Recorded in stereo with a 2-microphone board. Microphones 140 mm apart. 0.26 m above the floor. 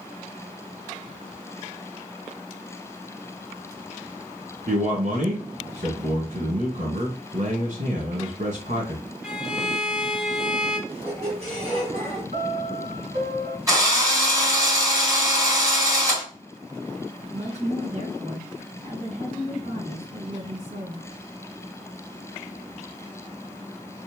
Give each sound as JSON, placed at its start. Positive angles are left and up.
{"t": 4.7, "sound": "a man speaking", "side_deg": -60, "distance_m": 2.0}
{"t": 9.2, "sound": "a violin", "side_deg": -5, "distance_m": 1.4}
{"t": 10.9, "sound": "a squeak", "side_deg": -45, "distance_m": 2.5}
{"t": 12.3, "sound": "a piano", "side_deg": -50, "distance_m": 2.5}
{"t": 13.7, "sound": "a drill", "side_deg": -25, "distance_m": 1.9}
{"t": 17.3, "sound": "a woman speaking", "side_deg": -50, "distance_m": 2.0}